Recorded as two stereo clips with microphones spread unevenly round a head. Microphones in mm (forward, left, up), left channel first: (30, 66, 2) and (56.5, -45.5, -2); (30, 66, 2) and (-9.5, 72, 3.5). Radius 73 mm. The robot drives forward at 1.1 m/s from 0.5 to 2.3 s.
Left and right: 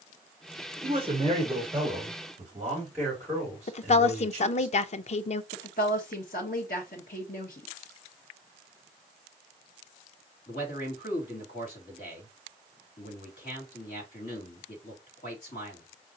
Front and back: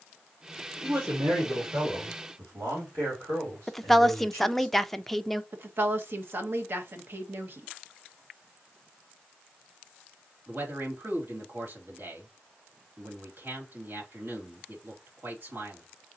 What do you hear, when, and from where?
0.8 s a man speaking: 130° right, 1.3 m; by 4.7 s 160° right, 2.5 m
3.7 s a woman speaking: 75° left, 0.6 m
5.5 s a woman speaking: 140° left, 1.2 m
10.5 s a man speaking: 135° left, 3 m